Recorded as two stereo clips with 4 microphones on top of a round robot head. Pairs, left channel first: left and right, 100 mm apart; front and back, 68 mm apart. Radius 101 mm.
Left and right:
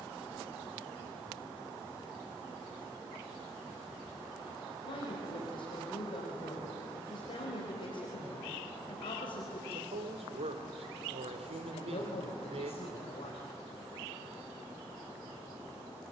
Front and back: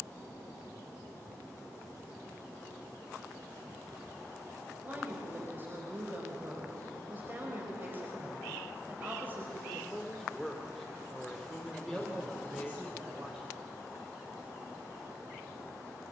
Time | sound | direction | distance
4.8 | a woman speaking | 120° left | 5 m
9.7 | a man speaking | 85° right | 2.5 m
11.7 | a man speaking | 100° left | 3.5 m